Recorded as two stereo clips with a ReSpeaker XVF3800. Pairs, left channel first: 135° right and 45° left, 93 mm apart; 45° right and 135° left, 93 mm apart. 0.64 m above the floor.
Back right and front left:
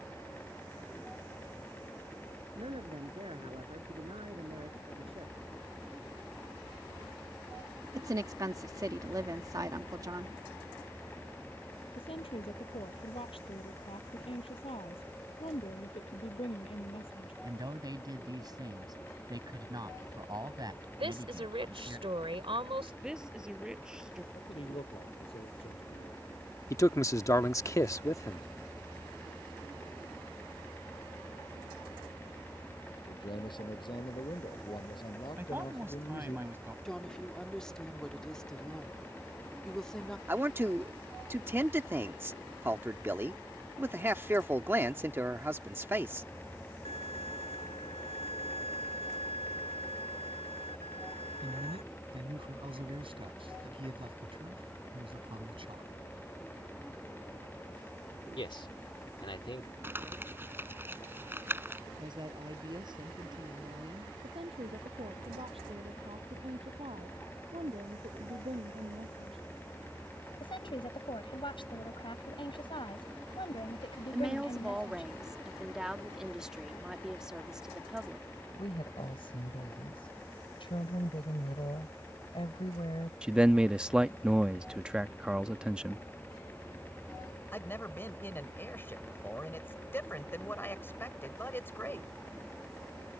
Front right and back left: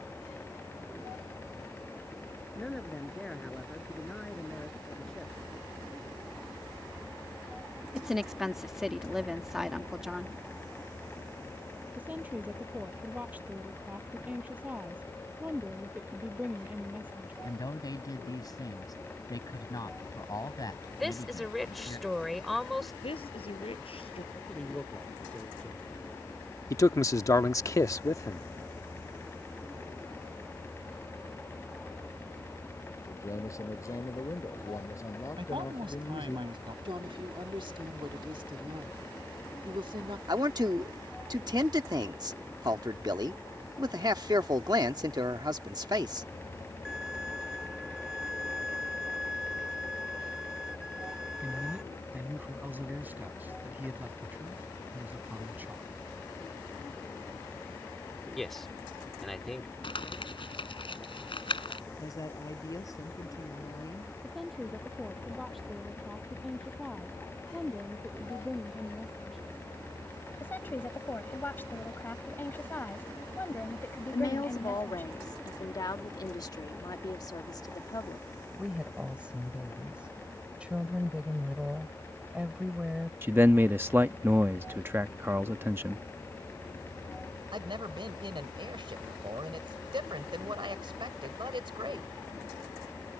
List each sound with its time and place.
2.5 s a man speaking: 40° left
7.9 s a woman speaking: 50° left
12.0 s a woman speaking: 150° right
17.4 s a man speaking: straight ahead
21.0 s a woman speaking: 45° left
23.0 s a woman speaking: 40° right
24.3 s a man speaking: 125° right
26.7 s a man speaking: 90° right
32.9 s a man speaking: 100° right
35.4 s a man speaking: 110° left
36.9 s a woman speaking: 140° left
40.3 s a man speaking: 105° left
46.9 s a violin: 140° right
51.4 s a man speaking: 65° left
58.4 s a man speaking: 135° right
59.8 s crumpling: 25° right
62.0 s a woman speaking: 5° left
64.2 s a woman speaking: 45° left
70.4 s a woman speaking: 115° right
74.1 s a woman speaking: 35° right
78.5 s a woman speaking: 150° right
83.2 s a man speaking: 110° left
87.5 s a man speaking: 160° left